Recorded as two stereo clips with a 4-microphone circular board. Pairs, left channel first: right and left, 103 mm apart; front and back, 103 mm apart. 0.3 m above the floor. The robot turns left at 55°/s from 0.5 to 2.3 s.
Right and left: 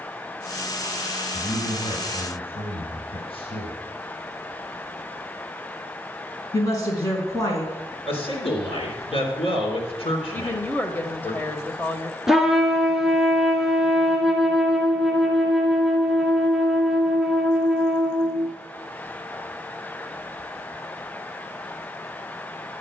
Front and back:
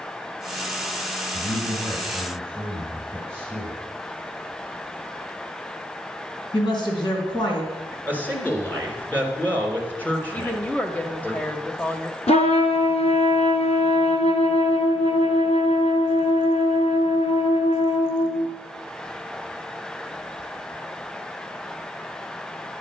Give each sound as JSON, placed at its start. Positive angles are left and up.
{"t": 1.3, "sound": "a man speaking", "azimuth_deg": -30, "distance_m": 2.5}
{"t": 6.5, "sound": "a woman speaking", "azimuth_deg": -35, "distance_m": 3.5}
{"t": 8.1, "sound": "a man speaking", "azimuth_deg": -70, "distance_m": 3.5}
{"t": 10.3, "sound": "a woman speaking", "azimuth_deg": -45, "distance_m": 1.0}
{"t": 12.3, "sound": "a trumpet", "azimuth_deg": 5, "distance_m": 1.3}